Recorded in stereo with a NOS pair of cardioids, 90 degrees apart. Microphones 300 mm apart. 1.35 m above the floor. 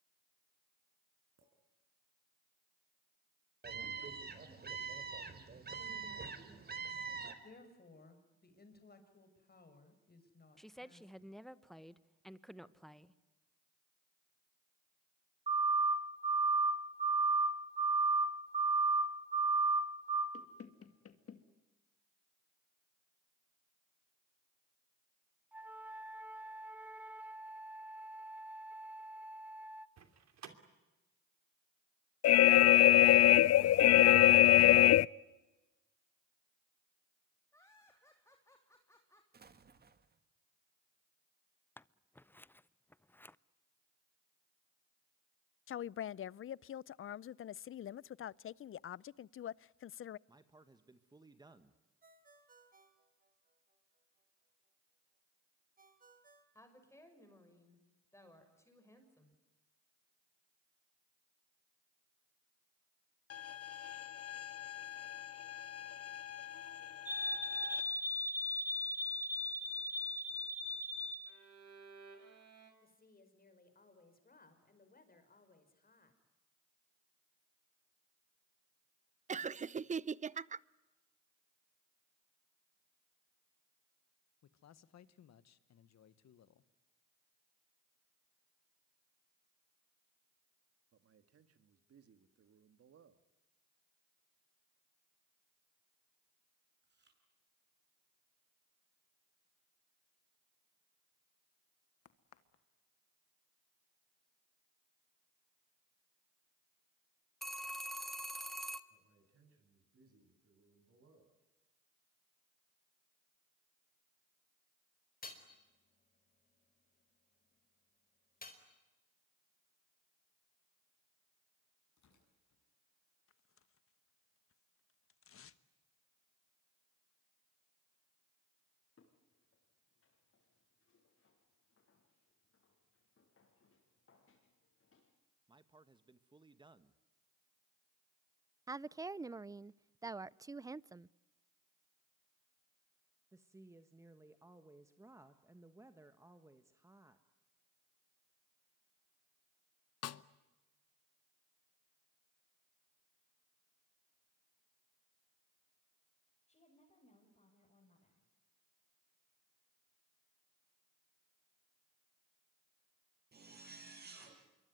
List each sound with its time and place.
1.4 s a clink: 60° right, 9 m
3.6 s a scream: 30° right, 4.5 m
7.4 s a woman speaking: 30° left, 5.5 m
10.6 s a woman speaking: straight ahead, 1.5 m
15.5 s a siren: 20° right, 6 m
20.3 s knocking: 50° left, 2 m
25.5 s a flute: 5° right, 0.7 m
30.0 s a door slam: 60° right, 3 m
32.2 s an alarm: 60° left, 0.5 m
37.5 s laughter: 10° left, 3 m
39.3 s an explosion: 30° right, 1.9 m
41.8 s scissors: 5° left, 0.5 m
45.7 s a woman speaking: 45° left, 0.5 m
50.3 s a man speaking: 15° right, 1.5 m
52.0 s a ringtone: 30° right, 3.5 m
56.5 s a woman speaking: 10° left, 6.5 m
63.3 s a violin: 55° left, 1.5 m
67.0 s a fire alarm: 50° right, 9.5 m
71.3 s a violin: 60° right, 6 m
72.8 s a woman speaking: 30° left, 5.5 m
79.3 s laughter: 25° right, 0.7 m
84.4 s a man speaking: 65° left, 1.5 m
90.9 s a man speaking: 50° right, 2 m
96.8 s chewing: 35° right, 9 m
102.0 s a crack: 60° left, 1.5 m
107.4 s a phone ringing: straight ahead, 1.5 m
108.9 s a man speaking: 50° right, 10 m
115.2 s hammering: 30° left, 4.5 m
122.0 s tearing paper: 65° left, 8 m
123.3 s tearing paper: 50° left, 1.2 m
129.0 s footsteps: 50° left, 8 m
135.5 s a man speaking: 15° right, 1.4 m
138.7 s a woman speaking: 10° right, 0.5 m
143.3 s a woman speaking: 10° right, 1.6 m
150.0 s a snare drum: 55° left, 1.0 m
156.5 s a woman speaking: 20° left, 6.5 m
163.3 s a zipper: 35° right, 8 m